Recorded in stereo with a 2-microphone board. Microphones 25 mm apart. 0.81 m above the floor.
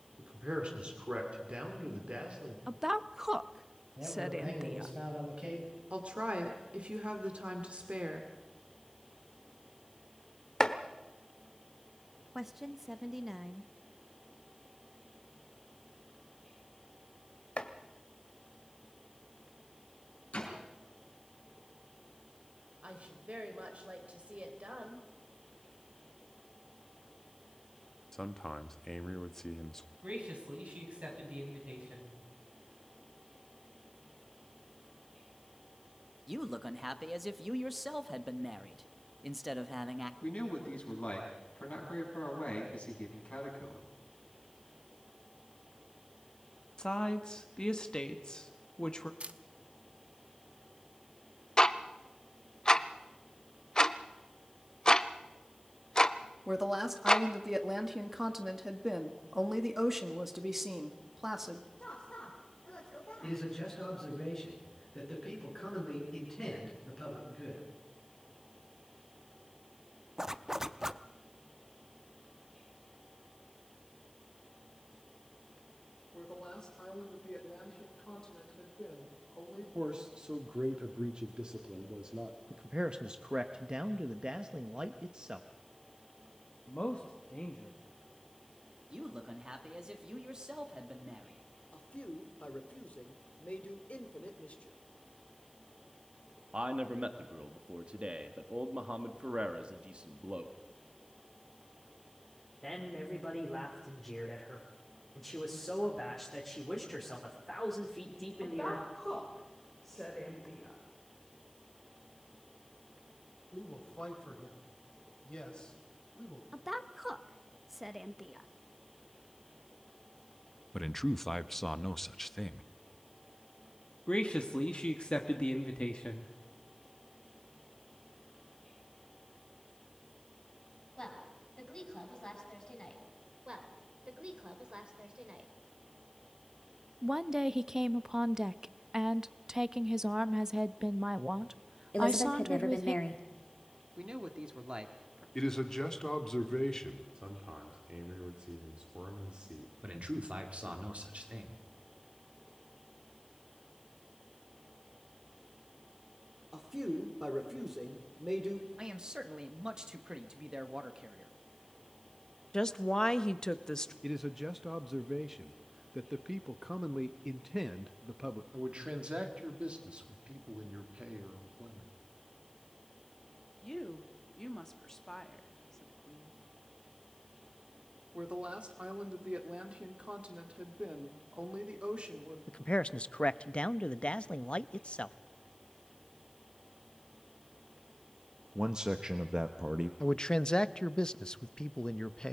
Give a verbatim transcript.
The comparison is correct. Down to the dazzling. About Cook, yep, said Anthea. I'll try it if you have the time to spare. Question seventy-nine. I should very much like to see it done. Sometimes Amory would see him. Graciously, she accepted the invitation. You look unhappy as if you yourself had been married, instead of having act. We knew what these were like, for not very far away is a hidden catacomb. Besides, the estates, which were... where the last island of the Atlantean continent had been, only the ocean was to be seen, placid. Stop, stop. Let's go back. It is a just observation that the people commonly intend the public good. Where the last island of the Atlantean continent had been, only... Of course, so great a breach of discipline was not... The comparison is correct, down to the dazzling light itself. Most dangerous. You look unhappy as if you yourself had been married. A few, by refusing, may do infinite mischief. I never met the girl before today, but old Muhammad Pereira's a decent bloke. Then everybody laughed and jeered at her, and she was so abashed that she wished herself a thousand feet deep in the earth. Cook, said Anthea. We will fight for him. Yes. About Cook, said Anthea. But in truth, I saw no such thing. Graciously, she accepted the invitation. Well, the Glee Club was last Thursday night. Well, the Glee Club was last Thursday night. One day he came upon deck, and, taking his arm as had been my wont, Elizabeth I had never been married. We knew what these were like. It is a just observation. Sometimes Amory would see him squirm in the seat, but in truth I saw no such thing. A few, by refusing, may do... I am certainly much too pretty to be their water carrier. Just why he took this... It is a just observation that the people commonly intend the public... I would transact your business with people in your pay or employment. You... You must perspire, said the Queen. Where the last island of the Atlantean continent had been, only the ocean would... The comparison is correct, down to the dazzling light itself. One section of that party... I would transact your business with people in your pay.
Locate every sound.
0.2 s a man speaking: 60° right (ahead or behind), 3 m
2.7 s a woman speaking: 20° right (ahead or behind), 0.6 m
4.0 s a man speaking: 50° right (ahead or behind), 5.5 m
5.9 s a woman speaking: 65° right (ahead or behind), 1.9 m
10.6 s chopping: 30° left (ahead or behind), 1.2 m
12.3 s a woman speaking: 15° right (ahead or behind), 0.9 m
17.6 s chopping: 65° left (ahead or behind), 1.4 m
20.3 s a door slam: 85° left, 6.5 m
22.8 s a woman speaking: 75° right (ahead or behind), 3.5 m
28.1 s a man speaking: 20° left (ahead or behind), 0.8 m
30.0 s a man speaking: 85° right, 5 m
36.3 s a man speaking: 5° right (ahead or behind), 0.9 m
40.2 s a man speaking: 75° left (ahead or behind), 6.5 m
46.8 s a woman speaking: 35° left (ahead or behind), 1.1 m
49.2 s a camera shutter: 65° right (ahead or behind), 0.8 m
51.6 s ticking: 35° left (ahead or behind), 0.6 m
56.5 s a woman speaking: 15° right (ahead or behind), 1.7 m
61.8 s a woman speaking: 55° left (ahead or behind), 3.5 m
63.2 s a man speaking: 15° left (ahead or behind), 9.5 m
70.2 s a zipper: 20° right (ahead or behind), 0.5 m
76.1 s a woman speaking: 30° left (ahead or behind), 3 m
79.8 s a man speaking: 40° right (ahead or behind), 1.5 m
82.5 s a man speaking: 40° right (ahead or behind), 0.8 m
86.7 s a man speaking: 50° left (ahead or behind), 1.4 m
88.9 s a man speaking: 40° right (ahead or behind), 1.7 m
91.7 s a man speaking: 75° left (ahead or behind), 2 m
96.5 s a man speaking: 55° right (ahead or behind), 1.4 m
102.6 s a man speaking: 10° left (ahead or behind), 2.5 m
108.4 s a woman speaking: 10° left (ahead or behind), 3 m
113.5 s a man speaking: 45° left (ahead or behind), 4 m
116.5 s a woman speaking: 5° right (ahead or behind), 0.7 m
120.7 s a man speaking: 10° left (ahead or behind), 0.6 m
124.1 s a man speaking: 50° left (ahead or behind), 1.2 m
131.0 s a woman speaking: 35° left (ahead or behind), 5 m
133.4 s a woman speaking: 45° right (ahead or behind), 2.5 m
137.0 s a woman speaking: 25° right (ahead or behind), 0.6 m
141.9 s a woman speaking: 60° left (ahead or behind), 1.6 m
144.0 s a man speaking: 40° right (ahead or behind), 1.4 m
145.3 s a man speaking: 25° left (ahead or behind), 1.8 m
147.2 s a man speaking: 45° right (ahead or behind), 1.8 m
149.8 s a man speaking: 70° right (ahead or behind), 2.5 m
156.5 s a man speaking: 15° right (ahead or behind), 2 m
158.8 s a man speaking: 35° right (ahead or behind), 1.3 m
162.5 s a woman speaking: 25° left (ahead or behind), 0.8 m
164.0 s a man speaking: 10° right (ahead or behind), 0.6 m
168.5 s a man speaking: 55° right (ahead or behind), 2 m
173.6 s a woman speaking: 20° left (ahead or behind), 1.5 m
178.1 s a woman speaking: 55° right (ahead or behind), 2.0 m
182.5 s a man speaking: 50° left (ahead or behind), 0.5 m
188.6 s a man speaking: 40° right (ahead or behind), 0.8 m
190.0 s a man speaking: 35° left (ahead or behind), 0.5 m